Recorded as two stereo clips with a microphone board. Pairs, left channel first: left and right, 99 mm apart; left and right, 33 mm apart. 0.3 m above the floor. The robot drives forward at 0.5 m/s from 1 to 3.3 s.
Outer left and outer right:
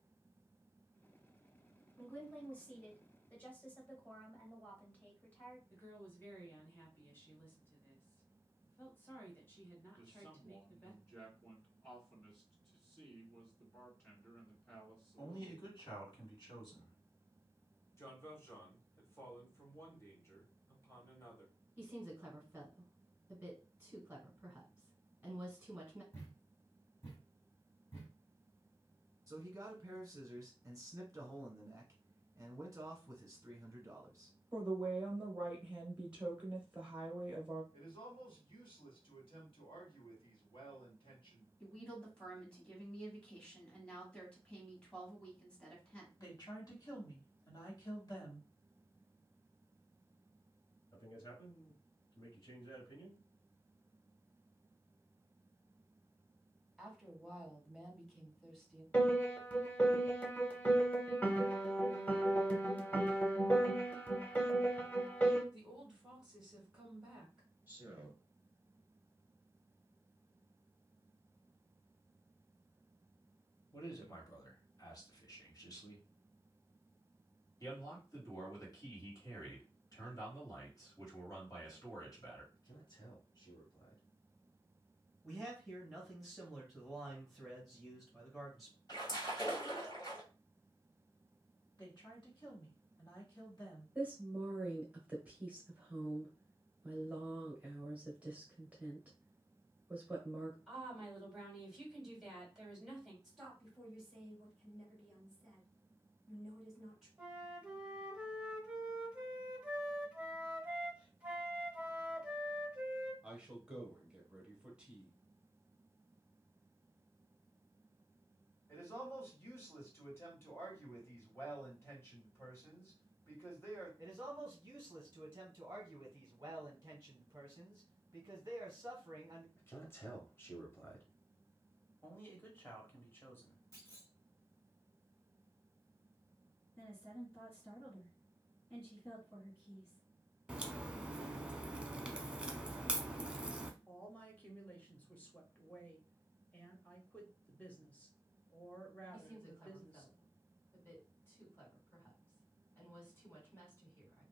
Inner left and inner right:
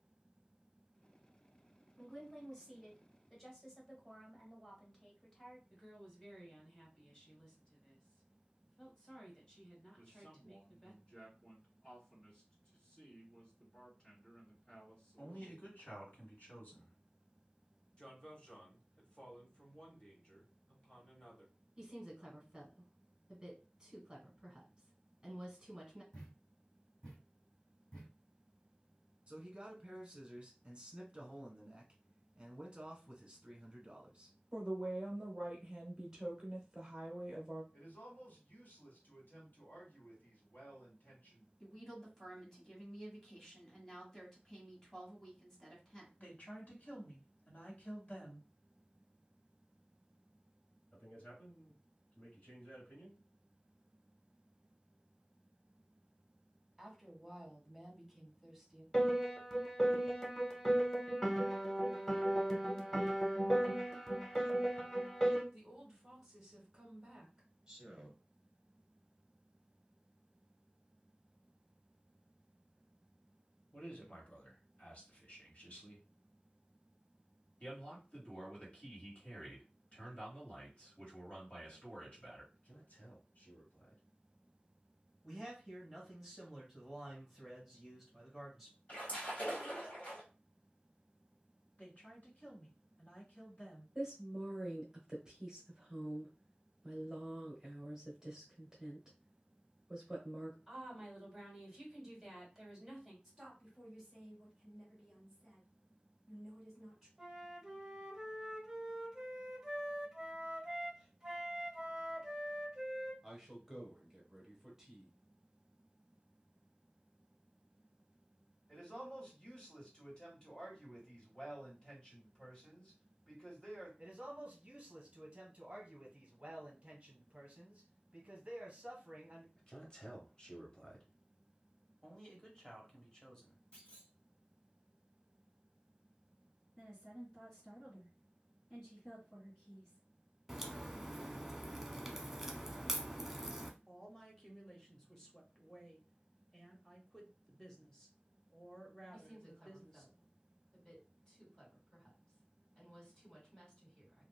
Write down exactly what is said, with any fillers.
When Gwynplaine was seated, the Justice of the Quorum and the Wapentake retired. The girl was very unhappy as she listened to this. Felt sorry that she had not the tried to make the best. Jack went oftenest to see was the bartender in the palace. Only a good child can be chosen. Jean Valjean had fallen from one danger upon another. He seems a clever fellow, a bit too clever perhaps, and was too much me- So he got a pair of scissors and snipped a hole in the neck and went off with his three hundred dollars. For the way on the right hand betokeneth the highway of our... It is almost useless to attempt to argue with these well-intentioned... He wheedled the firm into giving me a vacation, and now they're to pay me twelve a week instead of ten. They tried to kill me, and I killed them. Nothing has happened to make you change that opinion? After a while, the man became thirsty and... The old foxes have come back. So... What is it, my brother? Asked the fish anxiously. He unlocked the door with a key he carried, turned on the lights, which were run by a storage battery. I cannot tell, she replied. We have here nothing similar to the line threads used by the gardens. They tried to kill me, and I killed them. This marring of the peace of home by long hours of discontent was what Mark... Ah, my little brownie, if you can do that, there is nothing... Stop before you say what can never be unsaid. You know it is not true. I shall go and get ready for tea. It is almost useless to attempt to argue with these well-intentioned persons, because they are... It is almost useless to attempt to argue with these well-intentioned persons, because they are suffering under... I cannot tell, she replied. Only a good child can be chosen. Then a sudden thought startled her, and she felt for her keys. All my accumulations were swept away, and I quit the business, or rather, he seems a clever business. Fellow, a bit too clever, perhaps, and was too much master here, I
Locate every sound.
2.0 s a woman speaking: 10° left (ahead or behind), 2 m; by 5.6 s 15° left (ahead or behind), 1.5 m
5.7 s a woman speaking: 20° left (ahead or behind), 1.5 m
9.9 s a man speaking: 25° left (ahead or behind), 1.9 m
15.2 s a man speaking: 55° left (ahead or behind), 1.9 m
18.0 s a man speaking: 25° left (ahead or behind), 1.3 m
21.8 s a woman speaking: 20° right (ahead or behind), 1.0 m
26.1 s a thud: 25° left (ahead or behind), 2 m
29.3 s a man speaking: 25° right (ahead or behind), 1.0 m
34.5 s a woman speaking: 10° right (ahead or behind), 0.9 m
37.7 s a man speaking: 60° left (ahead or behind), 1.8 m
41.6 s a woman speaking: 10° left (ahead or behind), 1.7 m
46.2 s a woman speaking: 45° left (ahead or behind), 1.6 m
50.9 s a man speaking: 35° left (ahead or behind), 1.2 m
56.8 s a woman speaking: centre (ahead or behind), 1.4 m
58.9 s a piano: 15° left (ahead or behind), 0.9 m
65.5 s a woman speaking: 5° right (ahead or behind), 1.4 m
67.7 s a man speaking: 20° right (ahead or behind), 1.4 m
73.7 s a man speaking: 40° left (ahead or behind), 1.1 m
77.6 s a man speaking: 40° left (ahead or behind), 1.8 m
82.5 s a man speaking: 45° left (ahead or behind), 1.6 m
85.2 s a man speaking: centre (ahead or behind), 1.3 m
88.9 s a splash: 40° left (ahead or behind), 1.9 m
91.8 s a woman speaking: 50° left (ahead or behind), 1.8 m
94.0 s a woman speaking: 15° right (ahead or behind), 0.9 m
100.7 s a woman speaking: 5° right (ahead or behind), 2.0 m
103.2 s a woman speaking: centre (ahead or behind), 1.6 m
107.2 s a flute: 15° right (ahead or behind), 0.8 m
113.2 s a man speaking: 10° right (ahead or behind), 1.2 m
118.7 s a man speaking: 25° left (ahead or behind), 1.6 m
124.0 s a man speaking: 30° right (ahead or behind), 1.2 m
129.6 s a man speaking: 25° left (ahead or behind), 1.0 m
132.0 s a man speaking: 20° left (ahead or behind), 1.0 m
133.7 s a clunk: 35° left (ahead or behind), 1.7 m
136.8 s a woman speaking: 20° left (ahead or behind), 1.7 m
140.5 s a crack: 10° right (ahead or behind), 0.6 m
143.9 s a woman speaking: 15° left (ahead or behind), 0.9 m
149.1 s a woman speaking: 25° left (ahead or behind), 2.5 m